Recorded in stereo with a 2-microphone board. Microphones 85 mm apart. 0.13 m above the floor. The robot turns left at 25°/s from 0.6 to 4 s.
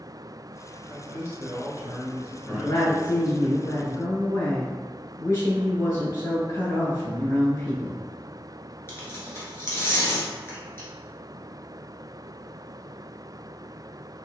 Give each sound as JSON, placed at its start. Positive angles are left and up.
{"t": 0.9, "sound": "a man speaking", "side_deg": -25, "distance_m": 1.5}
{"t": 2.5, "sound": "a woman speaking", "azimuth_deg": 110, "distance_m": 1.7}
{"t": 8.9, "sound": "tearing paper", "side_deg": 30, "distance_m": 1.2}